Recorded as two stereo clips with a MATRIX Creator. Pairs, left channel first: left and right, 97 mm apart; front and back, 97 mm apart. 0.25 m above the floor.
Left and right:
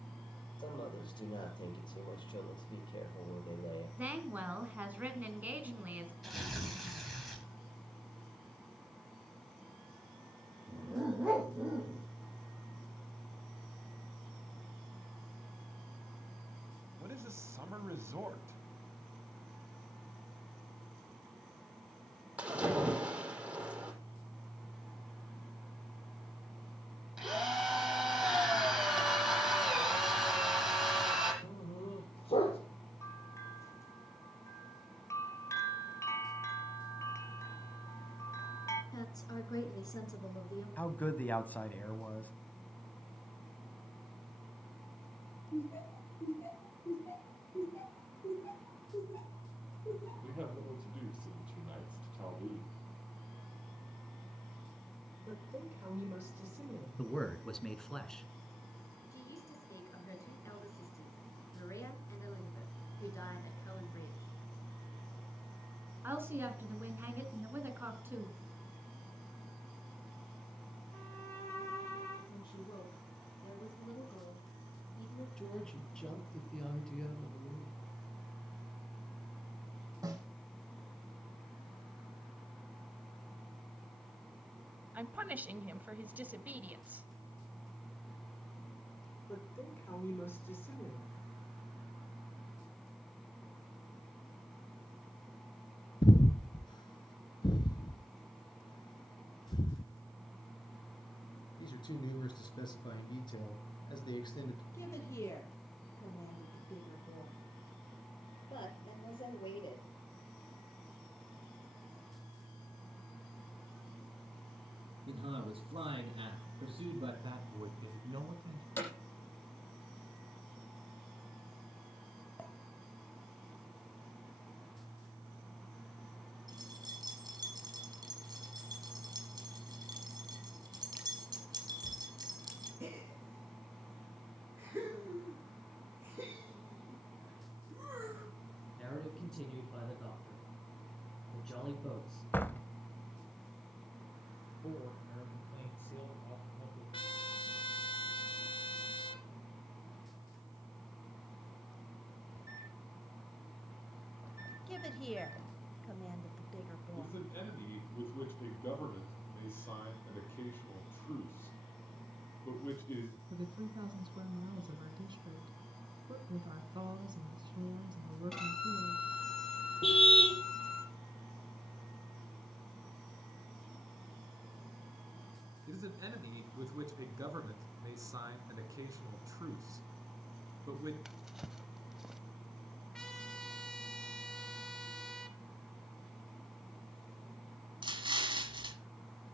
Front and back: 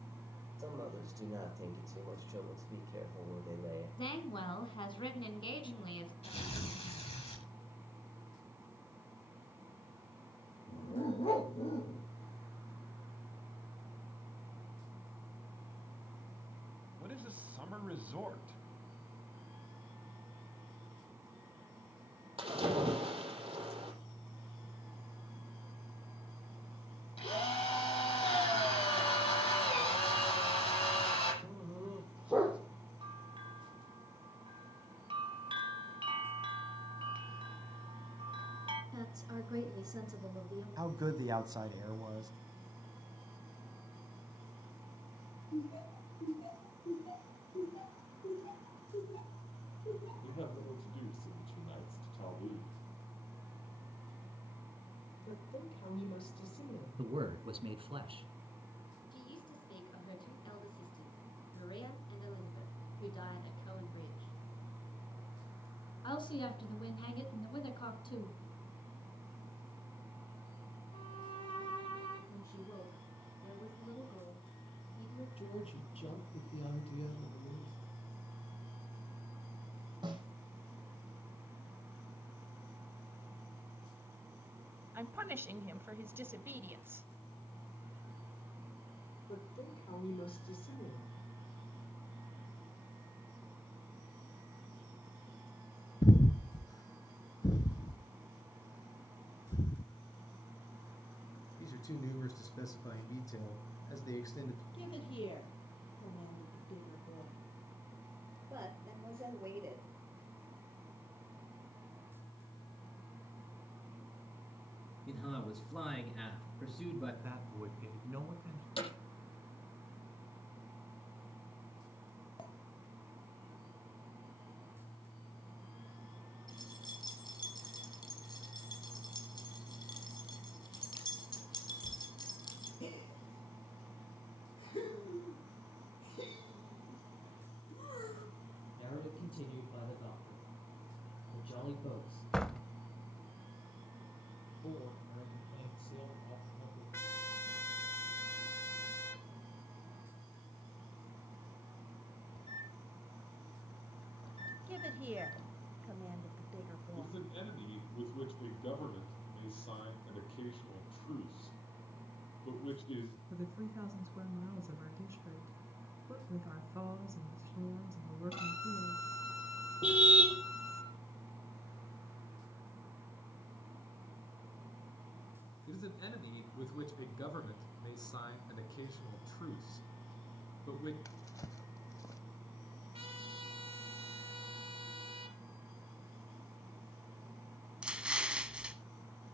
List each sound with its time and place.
0.6 s a man speaking: 125° left, 6 m
4.0 s a woman speaking: 20° right, 3 m
6.2 s tearing paper: straight ahead, 8.5 m
10.7 s a dog barking: 10° right, 6 m
17.0 s a man speaking: 120° right, 1.4 m
22.4 s a splash: 165° right, 4 m
27.2 s a drill: 5° right, 8.5 m
31.4 s a dog barking: 105° left, 3.5 m
33.0 s a bell: 150° left, 1.5 m
38.9 s a woman speaking: 135° left, 4 m
40.8 s a man speaking: 155° left, 1.3 m
45.5 s laughter: 25° left, 4.5 m
50.2 s a man speaking: 15° right, 8 m
55.3 s a woman speaking: 20° right, 8.5 m
57.0 s a man speaking: 175° left, 2.5 m
59.1 s a woman speaking: 35° left, 4 m
66.0 s a woman speaking: 25° right, 3.5 m
70.9 s a violin: 30° left, 7 m
72.3 s a woman speaking: 50° left, 3.5 m
75.4 s a woman speaking: 5° left, 5.5 m
80.0 s a snare drum: 140° right, 4.5 m
84.9 s a woman speaking: 145° right, 1.1 m
89.3 s a woman speaking: 20° left, 9 m
96.0 s breathing: 50° left, 0.6 m
101.6 s a man speaking: 55° left, 4 m
104.7 s a woman speaking: 30° left, 7 m
108.5 s a woman speaking: 115° left, 5.5 m
115.1 s a man speaking: 85° right, 3 m
117.2 s a man speaking: 115° right, 2.5 m
118.8 s hammering: 20° left, 8.5 m
122.4 s a clink: 20° left, 1.3 m
126.5 s keys jangling: 45° right, 5.5 m
132.8 s a gasp: 25° right, 7 m
138.8 s a man speaking: 5° left, 4 m
142.3 s a door slam: 75° left, 0.6 m
144.6 s a man speaking: 20° left, 4.5 m
146.9 s a trumpet: 65° left, 1.5 m
152.3 s a microwave: 25° right, 9 m
154.7 s a woman speaking: 170° left, 0.9 m
157.0 s a man speaking: 25° left, 8 m
163.3 s a woman speaking: 120° right, 3 m
168.3 s a violin: 5° left, 7.5 m
169.8 s a car horn: 105° left, 3 m
175.7 s a man speaking: 40° right, 2.5 m
181.1 s a drawer: 5° right, 0.5 m
182.9 s a trumpet: 175° left, 4 m
187.8 s an explosion: 100° right, 1.3 m